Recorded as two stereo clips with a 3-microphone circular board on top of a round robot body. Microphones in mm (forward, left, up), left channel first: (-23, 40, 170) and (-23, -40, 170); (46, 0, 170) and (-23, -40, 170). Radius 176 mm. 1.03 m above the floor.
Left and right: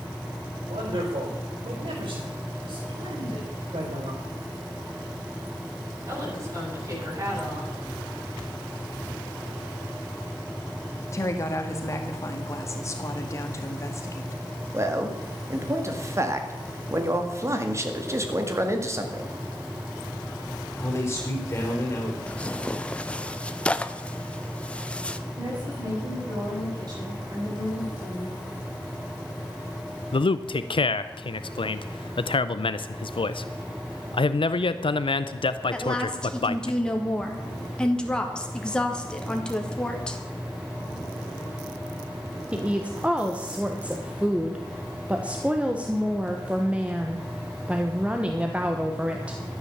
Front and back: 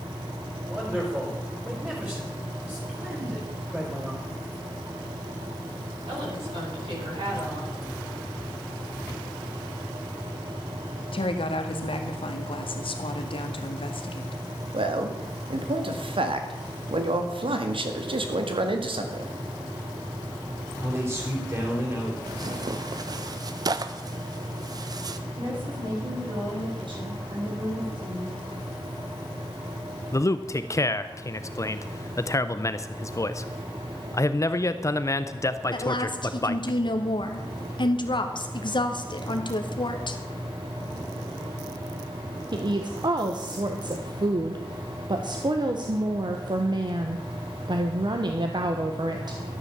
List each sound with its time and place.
0.7 s a man speaking: 75° right, 6 m
6.1 s a woman speaking: 140° right, 9.5 m
11.1 s a woman speaking: 35° left, 1.7 m
14.7 s a man speaking: 145° right, 2.0 m
20.8 s a man speaking: 150° left, 4.5 m
22.3 s tearing paper: 170° left, 0.6 m
25.4 s a woman speaking: 130° right, 8 m
30.1 s a man speaking: 80° left, 0.6 m
35.7 s a woman speaking: 10° left, 1.7 m
42.5 s a woman speaking: 165° right, 1.4 m